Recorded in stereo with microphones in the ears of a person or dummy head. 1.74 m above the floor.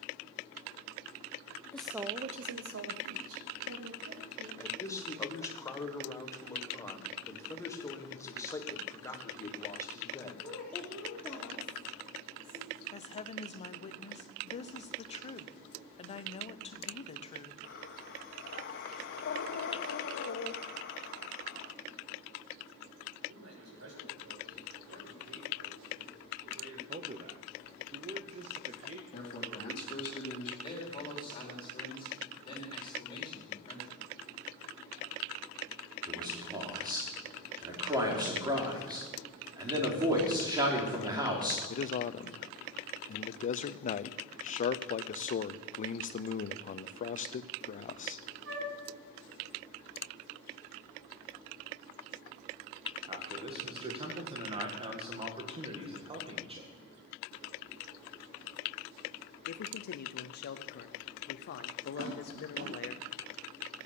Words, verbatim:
The soul, which is in the soul of each. And this the others crowded around to look on, when Featherstone in his excitement forgot that he had lost his bed. As heaven is my witness, this is the truth, and I know it to be the truth. Therefore, perhaps first image, then follows silence rings, then exclamation. There was a pause, and a cry of surprise, and then a voice shouting from the house. It is autumn. In the desert night, sharp like a sword, gleams the moon upon the frosted grass. After this, Mister Templeton and I found some opportunities of helping each other. If we continue to unshell the current, we find below this mineral layer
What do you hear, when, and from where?
1.7 s a woman speaking: 10° left (ahead or behind), 0.8 m; by 4.5 s 80° right, 3 m
4.6 s a man speaking: 10° left (ahead or behind), 1.5 m
10.4 s a woman speaking: 5° left (ahead or behind), 3.5 m
12.9 s a woman speaking: 35° left (ahead or behind), 0.8 m
17.6 s breathing: 55° left (ahead or behind), 1.5 m
23.3 s a man speaking: 85° right, 6 m
26.9 s a man speaking: 35° right (ahead or behind), 1.0 m
29.1 s a man speaking: 35° left (ahead or behind), 2.5 m
30.6 s a man speaking: 25° left (ahead or behind), 4.5 m
36.1 s a man speaking: 25° right (ahead or behind), 3 m
41.7 s a man speaking: 40° left (ahead or behind), 0.6 m
48.5 s a flute: 75° right (ahead or behind), 5 m
53.1 s a man speaking: 35° right (ahead or behind), 2.0 m
59.5 s a man speaking: 55° left (ahead or behind), 0.6 m
62.0 s tapping: 70° right (ahead or behind), 4.5 m